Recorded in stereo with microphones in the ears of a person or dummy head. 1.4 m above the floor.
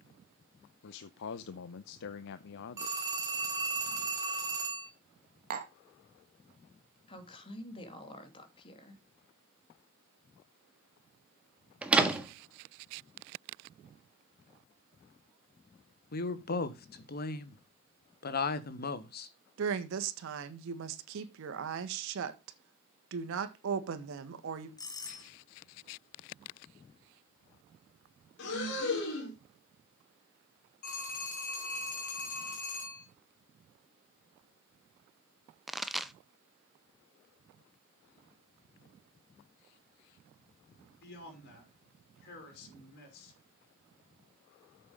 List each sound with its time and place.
0.8 s a man speaking: 60° left (ahead or behind), 0.6 m
2.8 s a phone ringing: 15° right (ahead or behind), 2.5 m
5.5 s tapping: 50° right (ahead or behind), 1.5 m
7.1 s a woman speaking: 30° left (ahead or behind), 2.5 m
11.8 s a door slam: 5° right (ahead or behind), 1.5 m
16.1 s a woman speaking: 50° left (ahead or behind), 1.1 m
19.6 s a woman speaking: 70° right (ahead or behind), 1.5 m
24.8 s a doorbell: 15° left (ahead or behind), 1.2 m
28.4 s breathing: 70° left (ahead or behind), 3.5 m
30.8 s a phone ringing: 50° left (ahead or behind), 3 m
35.7 s a pop: 5° left (ahead or behind), 0.6 m
41.0 s a man speaking: 65° left (ahead or behind), 5.5 m